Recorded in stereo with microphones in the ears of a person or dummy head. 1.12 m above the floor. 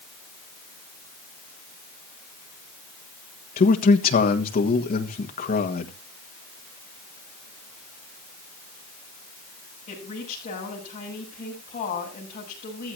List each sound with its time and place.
3.6 s a man speaking: 45° left (ahead or behind), 1.6 m
9.9 s a woman speaking: 40° left (ahead or behind), 8 m